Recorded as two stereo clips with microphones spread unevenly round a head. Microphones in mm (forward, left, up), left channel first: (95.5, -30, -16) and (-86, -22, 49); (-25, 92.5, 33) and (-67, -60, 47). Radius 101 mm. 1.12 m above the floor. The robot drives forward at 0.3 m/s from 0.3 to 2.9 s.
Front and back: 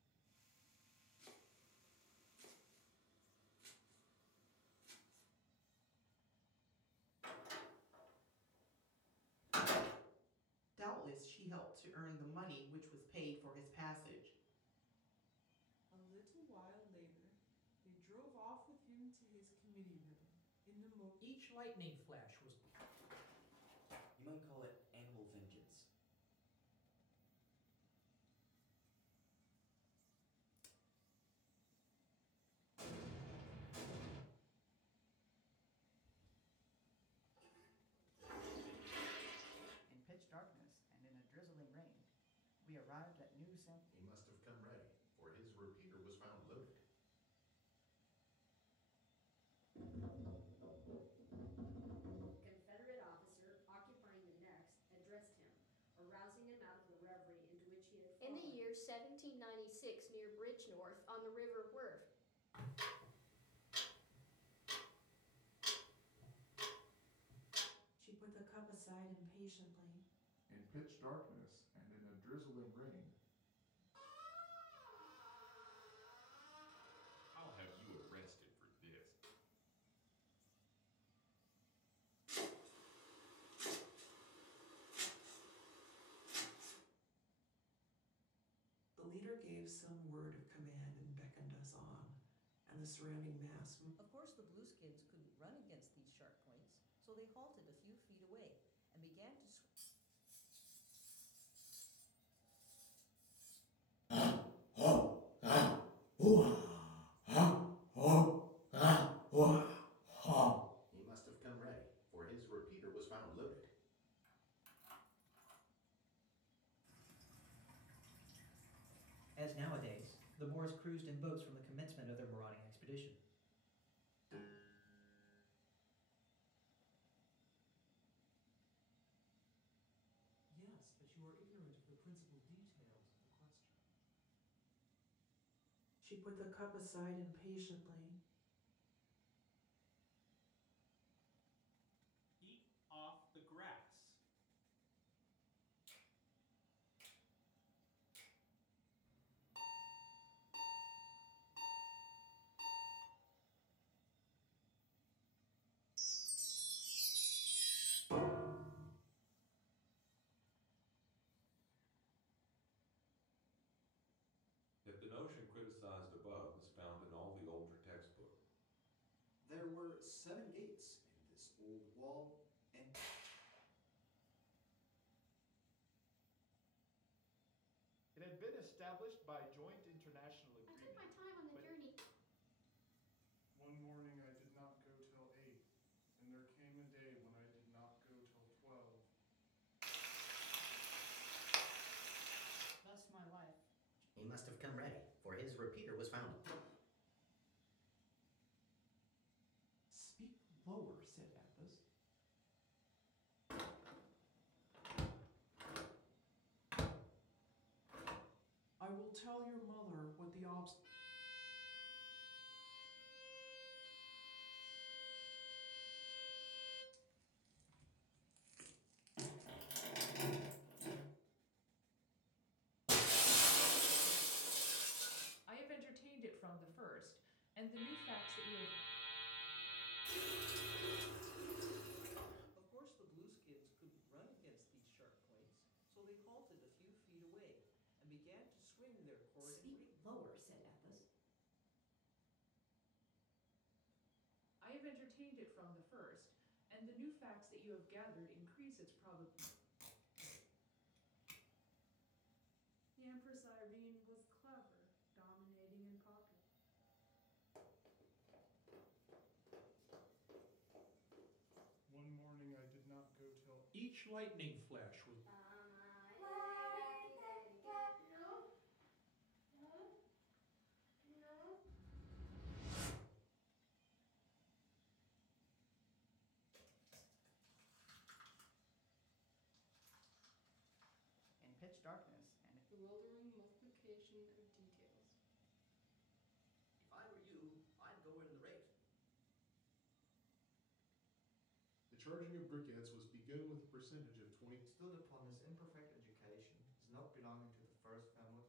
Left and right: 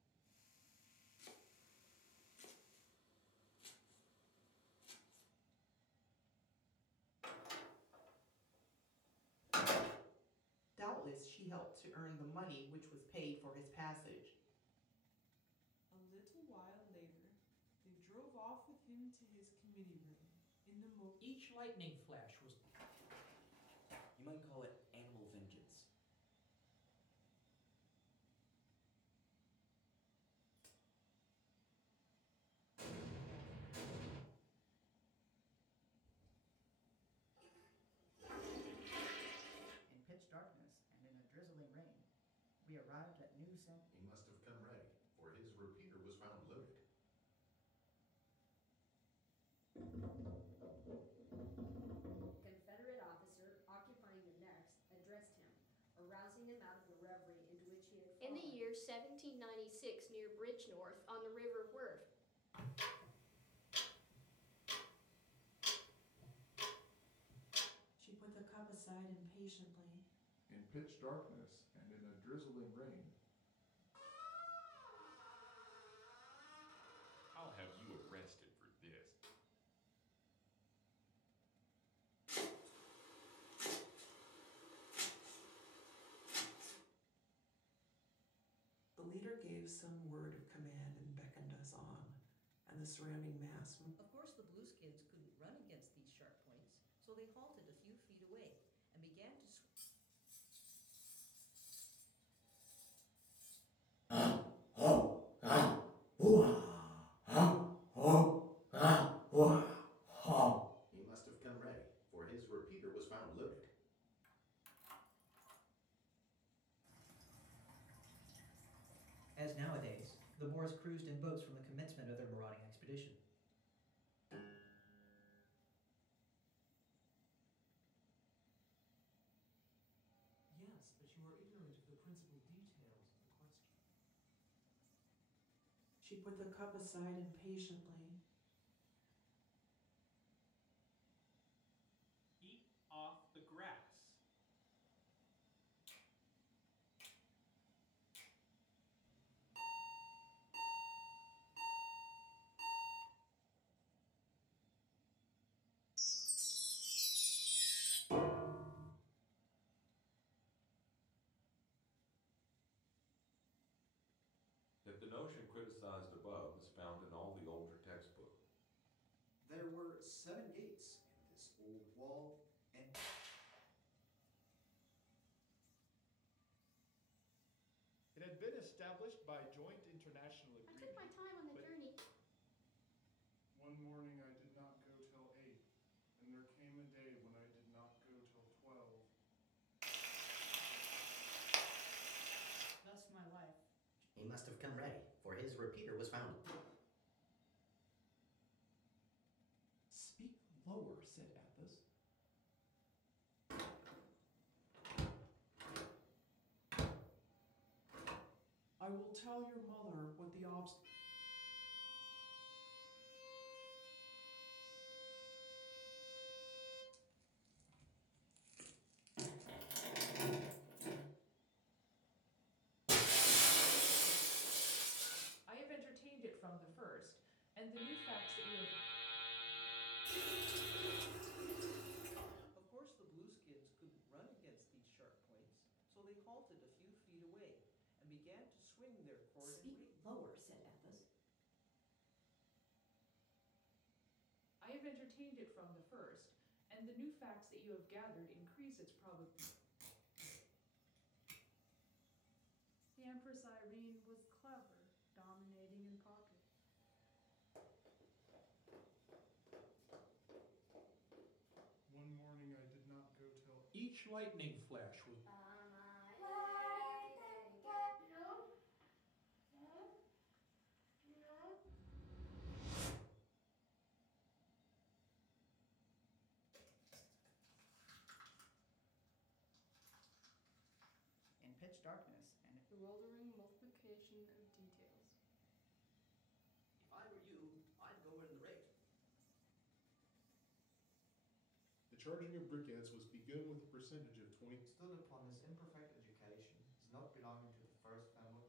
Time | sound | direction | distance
1.2 | chopping | 75° left | 0.5 m
7.2 | a door slam | 165° left | 2.0 m
10.8 | a woman speaking | 150° left | 1.5 m
15.9 | a woman speaking | 110° left | 1.0 m
21.2 | a man speaking | 45° left | 0.6 m
22.6 | running footsteps | 125° right | 1.5 m
24.2 | a man speaking | 95° left | 0.8 m
30.6 | a crack | 30° right | 0.7 m
32.8 | an explosion | 130° right | 1.7 m
36.0 | a toilet flushing | 145° right | 1.1 m
39.9 | a man speaking | 95° right | 0.6 m
43.9 | a man speaking | 150° right | 1.9 m
49.8 | tapping | 170° right | 1.4 m
52.4 | a woman speaking | 125° left | 0.8 m
58.2 | a woman speaking | 5° right | 0.5 m
62.5 | ticking | 115° left | 1.2 m
68.0 | a woman speaking | 115° left | 1.1 m
70.5 | a man speaking | 105° left | 0.9 m
73.9 | a squeak | 150° left | 1.0 m
77.3 | a man speaking | 170° left | 0.8 m
79.2 | a snare drum | 130° left | 1.5 m
82.3 | chopping | 150° left | 1.2 m
89.0 | a woman speaking | 145° left | 1.2 m
94.0 | a woman speaking | 95° right | 0.6 m
99.8 | cutlery clinking | 135° left | 1.2 m
104.1 | a shout | 5° left | 0.6 m
110.9 | a man speaking | 120° left | 1.7 m
114.2 | keys jangling | 165° left | 0.9 m
116.8 | dripping | 170° right | 1.2 m
119.4 | a man speaking | 130° right | 1.0 m
124.3 | a piano | 155° left | 1.4 m
130.5 | a woman speaking | 135° left | 1.8 m
136.0 | a woman speaking | 175° left | 2 m
142.4 | a man speaking | 5° left | 0.8 m
145.9 | a finger snap | 125° left | 0.8 m
149.0 | a bell | 130° right | 0.9 m
156.0 | a chime | 165° left | 0.5 m
158.1 | a piano | 145° right | 1.1 m
164.8 | a man speaking | 110° left | 0.8 m
169.4 | a man speaking | 125° right | 1.7 m
172.9 | a gunshot | 160° left | 0.8 m
178.2 | a man speaking | 80° left | 0.5 m
180.7 | a woman speaking | 145° left | 0.9 m
182.0 | a snare drum | 150° right | 0.7 m
183.5 | a man speaking | 150° right | 1.7 m
189.8 | frying | 145° right | 0.5 m
192.8 | a man speaking | 110° right | 0.9 m
194.2 | a man speaking | 135° right | 0.9 m
196.4 | a microwave | 15° left | 0.6 m
199.9 | a woman speaking | 75° left | 0.6 m
203.5 | a door slam | 115° right | 0.6 m
208.8 | a woman speaking | 150° right | 1.0 m
210.8 | a violin | 80° left | 0.6 m
216.9 | tearing paper | 160° right | 0.5 m
219.2 | dripping | 135° right | 1.6 m
222.9 | breaking glass | 145° right | 1.9 m
225.5 | a woman speaking | 10° left | 0.7 m
227.8 | a buzzer | 145° left | 1.0 m
230.1 | a running tap | 140° right | 1.9 m
232.6 | a woman speaking | 175° left | 1.1 m
239.4 | a woman speaking | 160° right | 1.5 m
244.6 | a woman speaking | 160° left | 1.6 m
249.4 | tape being pulled | 100° right | 0.8 m
253.0 | a woman speaking | 150° left | 0.7 m
257.6 | running footsteps | 125° right | 1.4 m
261.9 | a man speaking | 125° right | 0.7 m
263.7 | a man speaking | 140° right | 0.6 m
265.3 | singing | 135° left | 0.7 m
268.0 | a child speaking | 175° left | 1.2 m
271.6 | a whoosh | 140° right | 1.2 m
276.5 | tearing paper | 175° right | 1.7 m
281.4 | a man speaking | 65° left | 0.5 m
282.7 | a woman speaking | 135° left | 0.7 m
286.8 | a man speaking | 155° right | 1.3 m
291.9 | a man speaking | 100° left | 0.9 m
294.7 | a man speaking | 140° left | 1.6 m